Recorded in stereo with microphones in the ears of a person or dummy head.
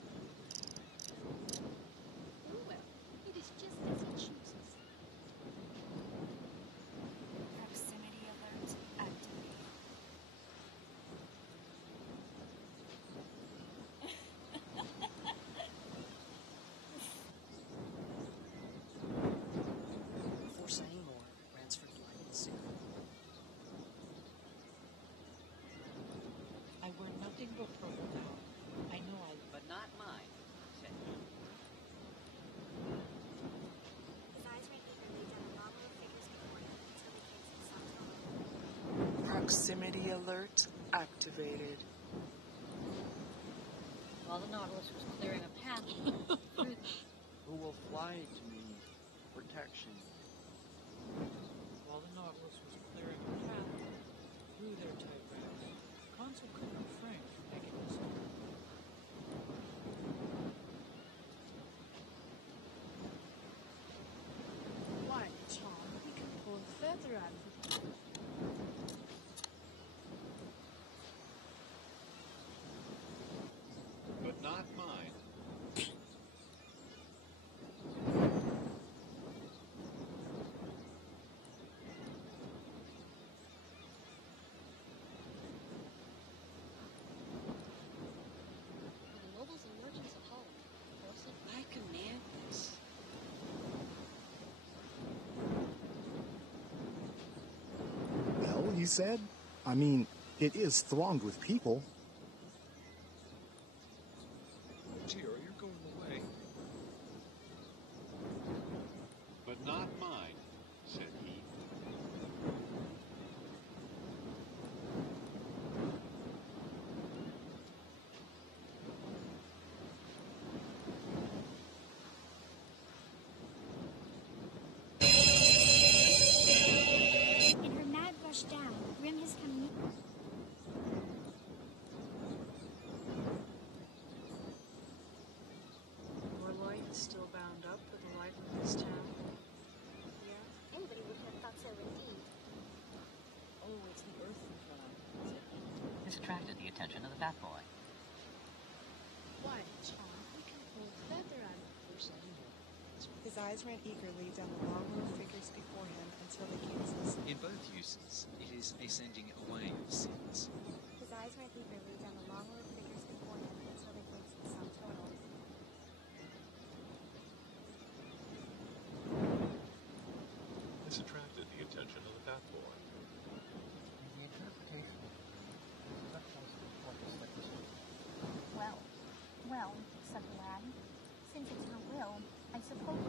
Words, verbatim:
Oh well, it is just as he chooses. Proximity alert activated. Before saying more, Ransford lighted cigarette. I wear nothing but purple now. I know I... But not mine, said he. His eyes ran eagerly down a novel of figures before him until they came to the soft. Proximity alert activated. While the Nautilus was clearing a path through them. Who will fly to me? Protection. While the Nautilus was clearing a path through their tight ranks, Consul couldn't refrain from making this up. Why, Tom, we can pull a feather out of it. But not mine. I command this. Well, you said? I mean, it is thronged with people. Tiro, you're going away. But not mine, said he. Down. Grim has come near. Warlight still bound up with the life of this town. Yeah, anybody would have thought so indeed. Oh, it's the Earth tribe. This attracted the attention of the fat boy. Why, John, we can pull a feather out of the person. His eyes ran eagerly down the long row of figures before him until they came to the sun. In both uses, it is a sending away of sins. His eyes ran eagerly down the long row of figures before him until they came to the sum total. This attracted the attention of the fat boy. The interpretation is not close to importance like this one. Well, well, said the lad, since it's your will, I suppose...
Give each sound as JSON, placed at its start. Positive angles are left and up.
{"t": 0.5, "sound": "cutlery clinking", "side_deg": -85}
{"t": 2.4, "sound": "a woman speaking", "side_deg": -70}
{"t": 7.5, "sound": "a woman speaking", "side_deg": -40}
{"t": 14.0, "sound": "a giggle", "side_deg": 25}
{"t": 20.4, "sound": "a man speaking", "side_deg": 60}
{"t": 26.8, "sound": "a woman speaking", "side_deg": -35}
{"t": 29.5, "sound": "a man speaking", "side_deg": 0}
{"t": 34.3, "sound": "a woman speaking", "side_deg": -80}
{"t": 39.2, "sound": "a woman speaking", "side_deg": -15}
{"t": 44.2, "sound": "a man speaking", "side_deg": 10}
{"t": 45.8, "sound": "a giggle", "side_deg": -75}
{"t": 47.5, "sound": "a man speaking", "side_deg": 10}
{"t": 51.8, "sound": "a man speaking", "side_deg": -50}
{"t": 65.0, "sound": "a woman speaking", "side_deg": 50}
{"t": 67.6, "sound": "a camera shutter", "side_deg": 25}
{"t": 74.2, "sound": "a man speaking", "side_deg": -45}
{"t": 75.8, "sound": "a clunk", "side_deg": 25}
{"t": 89.1, "sound": "a woman speaking", "side_deg": -25}
{"t": 91.4, "sound": "a woman speaking", "side_deg": -50}
{"t": 98.4, "sound": "a man speaking", "side_deg": -15}
{"t": 104.9, "sound": "a man speaking", "side_deg": 55}
{"t": 109.5, "sound": "a man speaking", "side_deg": -40}
{"t": 125.0, "sound": "a fire alarm", "side_deg": -30}
{"t": 127.6, "sound": "a woman speaking", "side_deg": 35}
{"t": 136.3, "sound": "a woman speaking", "side_deg": -70}
{"t": 140.7, "sound": "a woman speaking", "side_deg": 15}
{"t": 143.6, "sound": "a woman speaking", "side_deg": 35}
{"t": 146.1, "sound": "a man speaking", "side_deg": -5}
{"t": 149.4, "sound": "a woman speaking", "side_deg": -50}
{"t": 151.8, "sound": "a man speaking", "side_deg": -35}
{"t": 153.2, "sound": "a woman speaking", "side_deg": 25}
{"t": 157.3, "sound": "a man speaking", "side_deg": 55}
{"t": 161.0, "sound": "a woman speaking", "side_deg": -15}
{"t": 170.8, "sound": "a man speaking", "side_deg": -70}
{"t": 174.0, "sound": "a man speaking", "side_deg": -20}
{"t": 178.5, "sound": "a woman speaking", "side_deg": 15}